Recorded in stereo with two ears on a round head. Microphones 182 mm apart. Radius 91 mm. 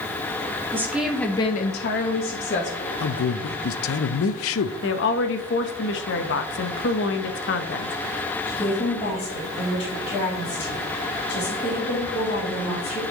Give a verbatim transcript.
The scheme had been entirely successful. I'm going back this time to make sure. They have already forced the missionary box and purloined its contents. Gave him a basket in which were dragon's teeth, just as they had been pulled out of the monster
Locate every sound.
0.7 s a woman speaking: 10° right (ahead or behind), 1.3 m; by 3.1 s 40° left (ahead or behind), 2 m
3.0 s a man speaking: 75° left (ahead or behind), 0.6 m
4.8 s a woman speaking: 60° left (ahead or behind), 0.9 m
8.5 s a woman speaking: 30° left (ahead or behind), 3.5 m